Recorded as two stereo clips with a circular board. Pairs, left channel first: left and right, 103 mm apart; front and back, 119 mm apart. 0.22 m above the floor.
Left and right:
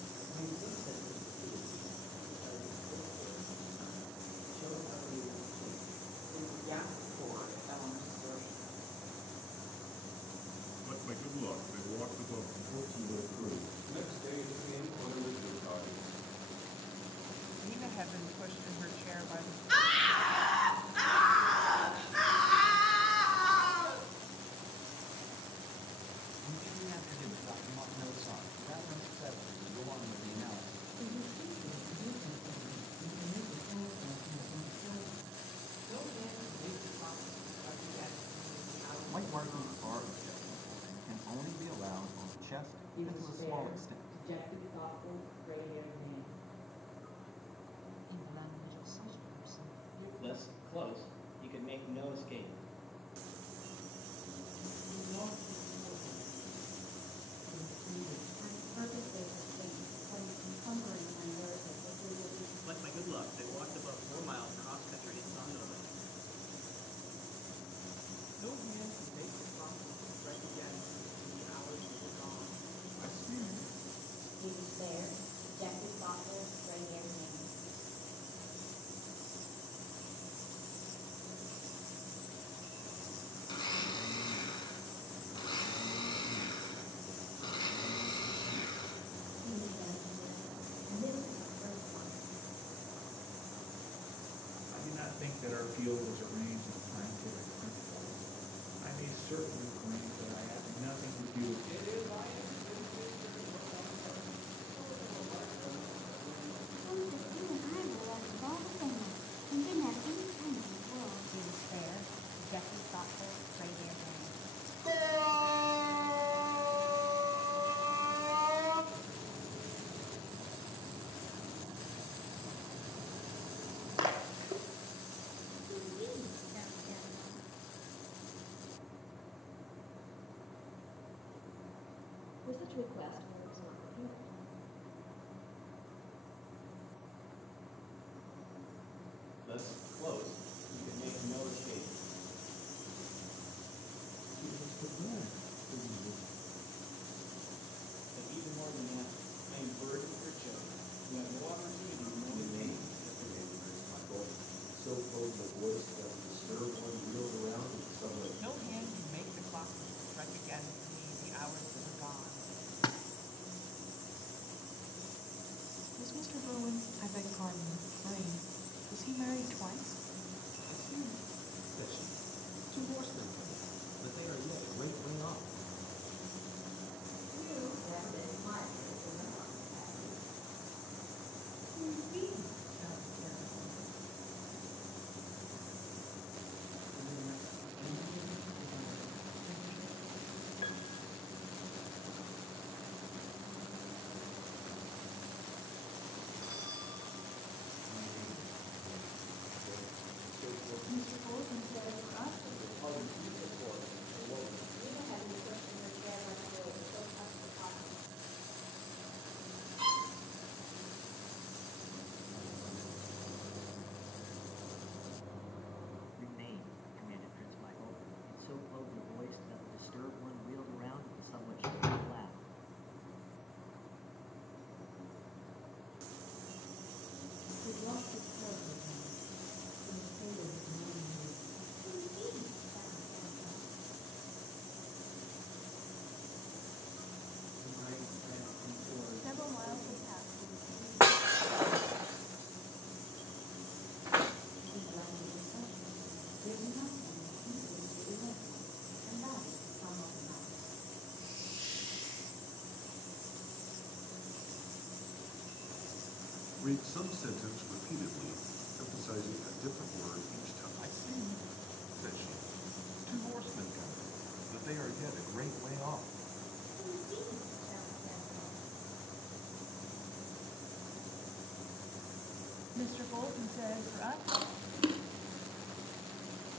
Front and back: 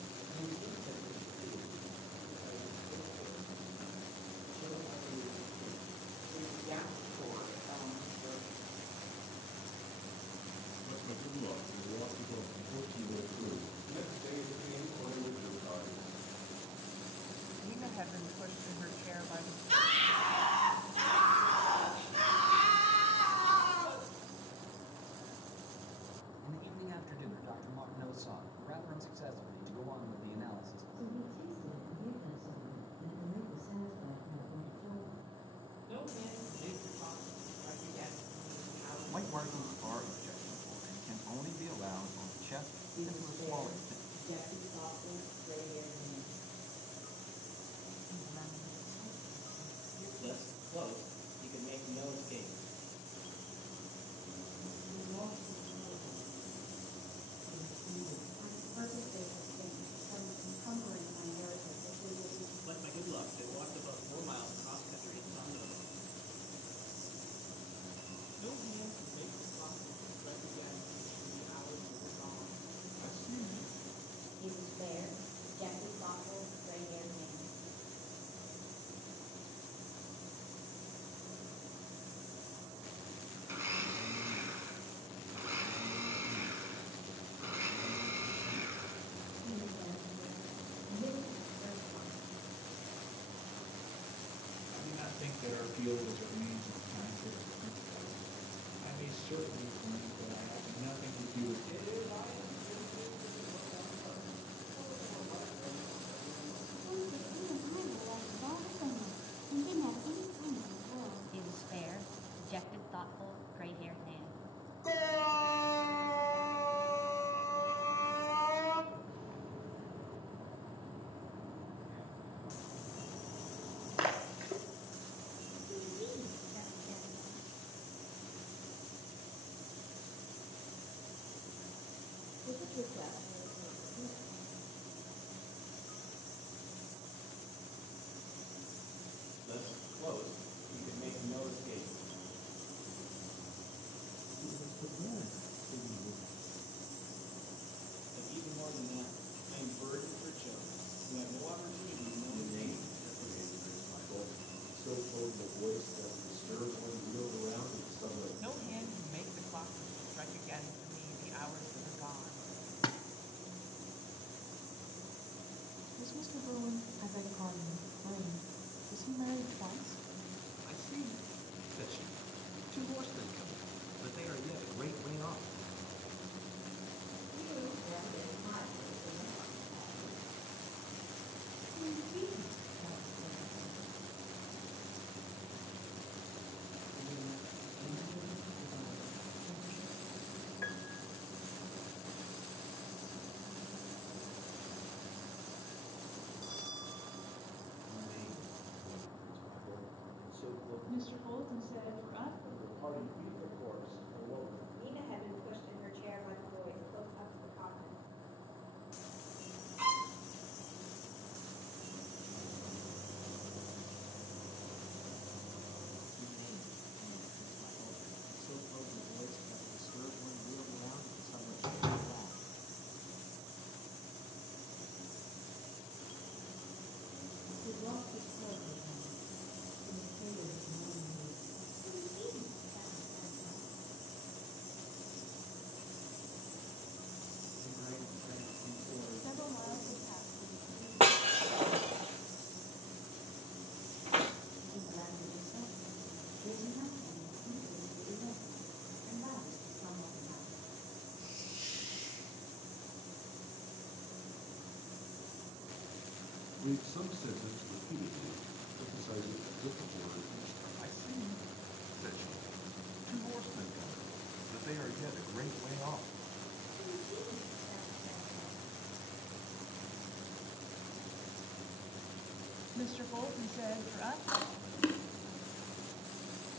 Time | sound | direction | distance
0.3 | a man speaking | 160° left | 7 m
6.3 | a woman speaking | 145° right | 7 m
10.8 | a man speaking | 10° left | 2.5 m
12.6 | a man speaking | 135° right | 9.5 m
13.9 | a man speaking | 175° right | 9.5 m
17.6 | a woman speaking | 155° right | 0.9 m
19.7 | a scream | straight behind | 3.5 m
26.4 | a man speaking | 155° right | 1.6 m
30.9 | a woman speaking | 155° right | 4.5 m
35.9 | a woman speaking | 145° right | 9 m
39.1 | a man speaking | 120° right | 1.2 m
43.0 | a woman speaking | 145° left | 4 m
48.1 | a woman speaking | 65° right | 1.6 m
50.2 | a man speaking | 165° left | 5 m
54.9 | a woman speaking | 160° right | 5 m
58.4 | a woman speaking | 135° right | 9 m
62.6 | a man speaking | 165° right | 2.5 m
68.4 | a woman speaking | 35° left | 2.5 m
73.0 | a man speaking | 30° left | 2 m
74.4 | a woman speaking | 140° right | 8.5 m
83.5 | a blender | 115° left | 2.0 m
89.4 | a woman speaking | 155° right | 9 m
94.7 | a man speaking | 155° right | 4 m
101.7 | a man speaking | 170° left | 4.5 m
106.7 | a woman speaking | 170° left | 1.6 m
111.3 | a woman speaking | 75° left | 1.7 m
114.8 | a shout | 55° right | 1.5 m
118.9 | a splash | 135° right | 3 m
125.7 | a woman speaking | 155° right | 3.5 m
132.5 | a woman speaking | 115° left | 6 m
139.4 | a man speaking | 165° left | 7 m
144.4 | a man speaking | 50° left | 2.5 m
148.2 | a man speaking | 155° left | 4.5 m
152.3 | a man speaking | 160° right | 8 m
158.4 | a woman speaking | 125° right | 1.4 m
162.8 | a splash | 45° left | 0.6 m
166.0 | a woman speaking | 175° left | 1.3 m
170.7 | a man speaking | 95° left | 2.0 m
177.3 | a woman speaking | 150° right | 6 m
181.8 | a woman speaking | 175° right | 4.5 m
186.9 | a man speaking | 155° right | 4.5 m
190.6 | a piano | 70° left | 0.6 m
196.4 | a bell | 135° right | 1.5 m
197.9 | a man speaking | 140° right | 5 m
200.9 | a woman speaking | 155° left | 2.5 m
202.4 | a man speaking | 160° left | 5 m
204.8 | a woman speaking | 140° right | 6 m
209.8 | a violin | 105° right | 0.9 m
212.3 | a microwave | 160° right | 7.5 m
216.2 | a man speaking | 25° left | 1.4 m
221.6 | a door slam | 145° left | 1.8 m
227.6 | a woman speaking | 135° left | 4.5 m
231.8 | a woman speaking | 175° right | 6.5 m
237.6 | a man speaking | 140° right | 8.5 m
239.2 | a woman speaking | 5° right | 1.6 m
241.0 | breaking glass | 150° right | 1.3 m
244.7 | a woman speaking | 165° right | 9 m
251.2 | a hiss | 135° right | 9.5 m
256.6 | a man speaking | straight behind | 1.9 m
260.8 | a man speaking | 130° right | 1.2 m
266.8 | a woman speaking | 175° right | 7 m
272.8 | a woman speaking | 105° right | 1.1 m
274.3 | chewing | 70° right | 0.9 m